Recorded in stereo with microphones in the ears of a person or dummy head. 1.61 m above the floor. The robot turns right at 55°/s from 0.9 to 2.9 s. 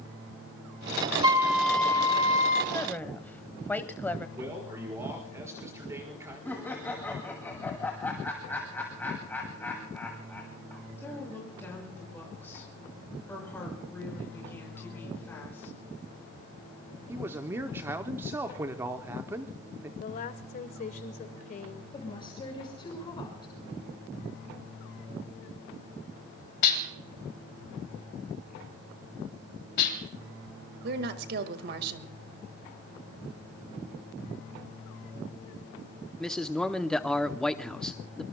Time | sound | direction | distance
1.2 | a flute | 25° right | 1.1 m
2.7 | a woman speaking | 15° left (ahead or behind) | 1.1 m
4.4 | a man speaking | 15° right (ahead or behind) | 5 m
6.5 | laughter | 10° left (ahead or behind) | 2.5 m
11.0 | a woman speaking | 10° left (ahead or behind) | 5.5 m
17.1 | a man speaking | 20° right (ahead or behind) | 0.7 m
20.0 | a woman speaking | 45° left (ahead or behind) | 1.2 m
21.9 | a woman speaking | 25° left (ahead or behind) | 6 m
26.6 | dishes clattering | 55° left (ahead or behind) | 3 m
30.8 | a woman speaking | 60° right (ahead or behind) | 1.8 m
36.2 | a man speaking | centre (ahead or behind) | 0.7 m